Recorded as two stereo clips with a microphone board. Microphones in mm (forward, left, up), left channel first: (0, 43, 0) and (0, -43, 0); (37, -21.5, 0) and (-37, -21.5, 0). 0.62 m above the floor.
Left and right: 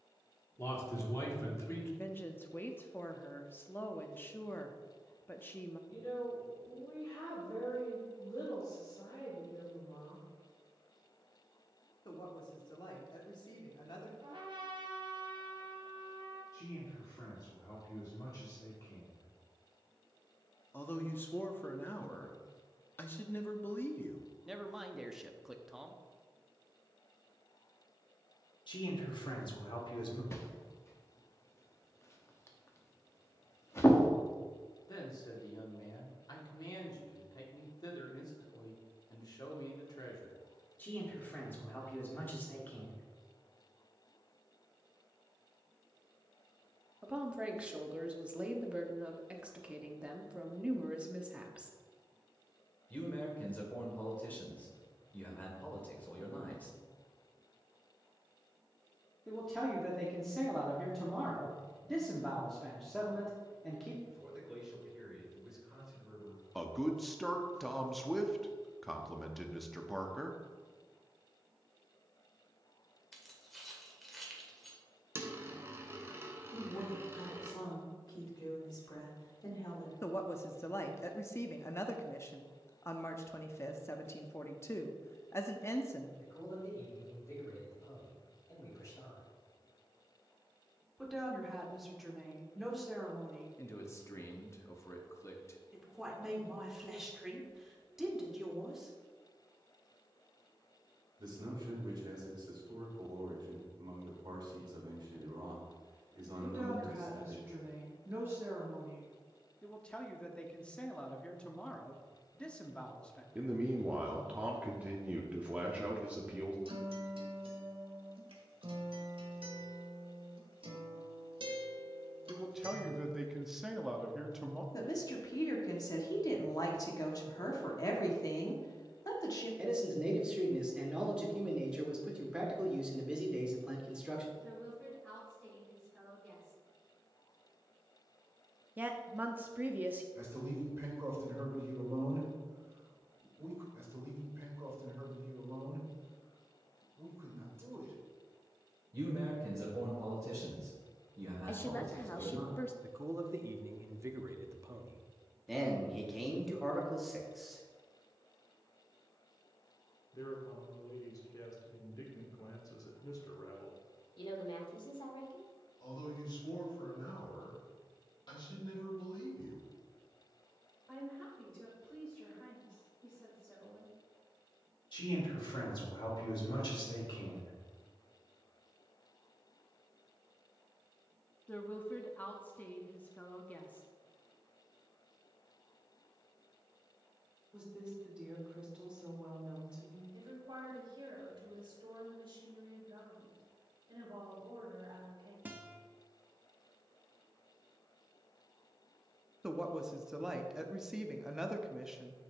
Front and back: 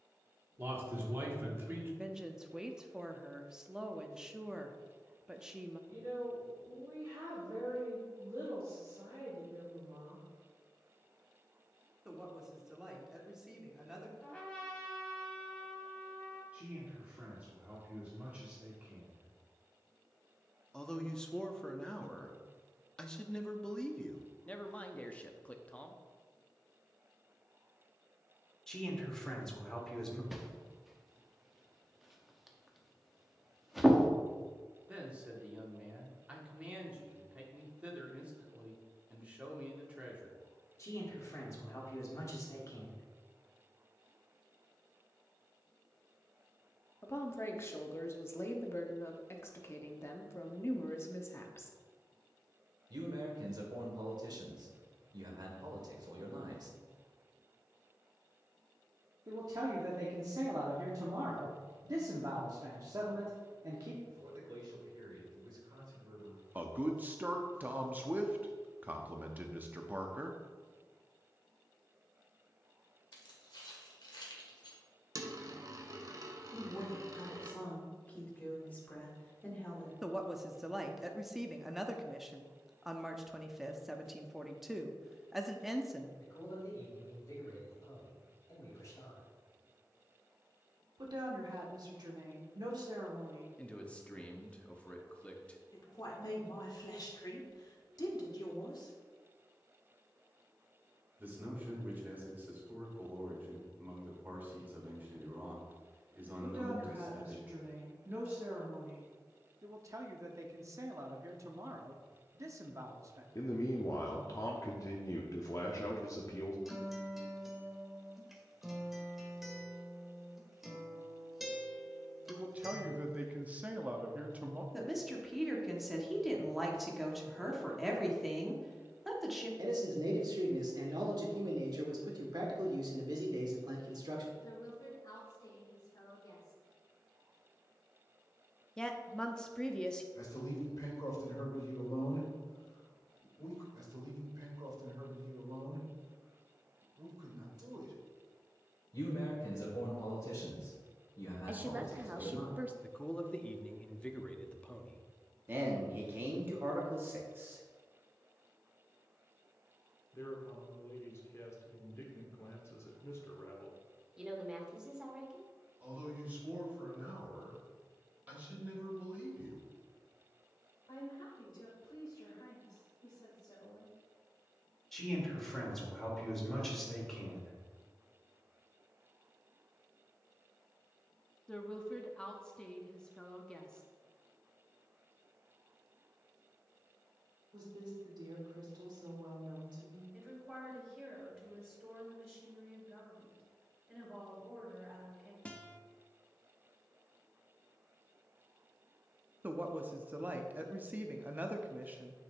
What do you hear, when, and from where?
0.6 s a man speaking: 135° left, 1.6 m
2.0 s a woman speaking: 110° left, 0.6 m
5.9 s a woman speaking: 135° left, 2.5 m
12.1 s a woman speaking: 100° left, 1.5 m
14.2 s a trumpet: 80° right, 1.7 m
16.5 s a man speaking: 115° left, 1.4 m
20.7 s a man speaking: 65° left, 0.7 m
24.5 s a man speaking: 10° right, 0.6 m
28.7 s a man speaking: 80° left, 1.4 m
30.3 s a whoosh: 95° left, 0.8 m
34.9 s a man speaking: 115° left, 1.5 m
40.8 s a man speaking: 30° left, 1.8 m
47.0 s a woman speaking: 20° right, 0.9 m
52.9 s a man speaking: 160° left, 1.8 m
59.3 s a man speaking: 175° left, 1.1 m
64.0 s a man speaking: 175° right, 2.5 m
66.5 s a man speaking: straight behind, 0.6 m
73.1 s keys jangling: straight ahead, 1.5 m
75.2 s a dropped coin: 145° right, 0.9 m
76.5 s a woman speaking: 65° left, 2.0 m
80.0 s a woman speaking: 95° left, 0.6 m
86.2 s a man speaking: 45° left, 3 m
91.0 s a woman speaking: straight behind, 1.5 m
93.6 s a man speaking: 65° left, 0.9 m
95.7 s a woman speaking: 5° right, 1.7 m
101.2 s a man speaking: 115° right, 2 m
106.4 s a woman speaking: 130° right, 1.3 m
109.6 s a man speaking: 165° left, 0.9 m
113.3 s a man speaking: 20° right, 0.8 m
116.7 s a guitar: 95° right, 1.1 m
122.3 s a man speaking: 165° right, 0.7 m
124.7 s a woman speaking: 95° left, 1.2 m
129.6 s a man speaking: 165° right, 1.5 m
134.4 s a woman speaking: 15° left, 2 m
138.8 s a woman speaking: 60° right, 0.6 m
140.2 s a man speaking: 30° right, 2.5 m
143.7 s a man speaking: 150° right, 1.8 m
148.9 s a man speaking: 35° right, 1.8 m
151.5 s a woman speaking: 130° left, 0.6 m
152.8 s a man speaking: 65° right, 0.6 m
155.5 s a man speaking: straight behind, 1.2 m
160.1 s a man speaking: 50° left, 1.2 m
164.2 s a woman speaking: 105° left, 1.3 m
165.8 s a man speaking: 115° left, 3 m
170.9 s a woman speaking: 5° left, 2 m
174.9 s a man speaking: 85° left, 2.5 m
181.5 s a woman speaking: 60° left, 0.7 m
187.5 s a woman speaking: 170° right, 1.8 m
190.1 s a woman speaking: 100° right, 2.5 m
195.4 s a guitar: 50° right, 0.6 m
199.4 s a woman speaking: 165° right, 0.6 m